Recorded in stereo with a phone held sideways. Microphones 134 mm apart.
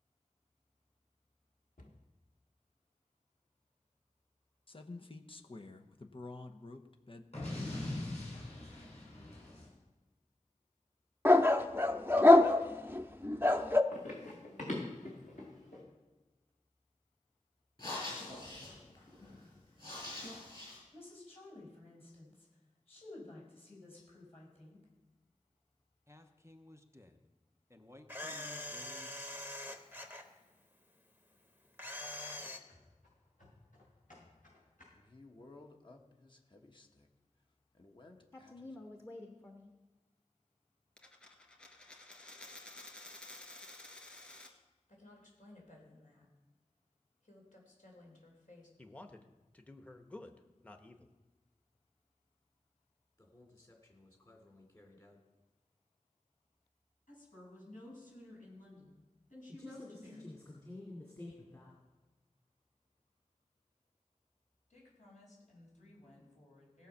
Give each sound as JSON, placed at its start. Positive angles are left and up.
{"t": 1.8, "sound": "a cupboard door", "side_deg": 85, "distance_m": 1.5}
{"t": 4.7, "sound": "a man speaking", "side_deg": 40, "distance_m": 0.9}
{"t": 7.3, "sound": "an explosion", "side_deg": 55, "distance_m": 6.0}
{"t": 11.2, "sound": "a dog barking", "side_deg": -15, "distance_m": 0.6}
{"t": 13.9, "sound": "running footsteps", "side_deg": 70, "distance_m": 3.5}
{"t": 17.8, "sound": "breathing", "side_deg": 40, "distance_m": 6.0}
{"t": 20.9, "sound": "a woman speaking", "side_deg": 45, "distance_m": 5.5}
{"t": 26.1, "sound": "a man speaking", "side_deg": -20, "distance_m": 0.9}
{"t": 28.1, "sound": "a camera shutter", "side_deg": -15, "distance_m": 1.0}
{"t": 32.7, "sound": "running footsteps", "side_deg": 70, "distance_m": 6.5}
{"t": 34.9, "sound": "a man speaking", "side_deg": 35, "distance_m": 1.2}
{"t": 38.3, "sound": "a woman speaking", "side_deg": 20, "distance_m": 1.0}
{"t": 41.0, "sound": "a dropped coin", "side_deg": 5, "distance_m": 1.5}
{"t": 44.9, "sound": "a woman speaking", "side_deg": 75, "distance_m": 3.5}
{"t": 48.8, "sound": "a man speaking", "side_deg": 10, "distance_m": 1.0}
{"t": 53.2, "sound": "a man speaking", "side_deg": 25, "distance_m": 2.5}
{"t": 57.1, "sound": "a woman speaking", "side_deg": 85, "distance_m": 7.5}
{"t": 59.5, "sound": "a woman speaking", "side_deg": 25, "distance_m": 2.5}
{"t": 64.7, "sound": "a woman speaking", "side_deg": 65, "distance_m": 5.0}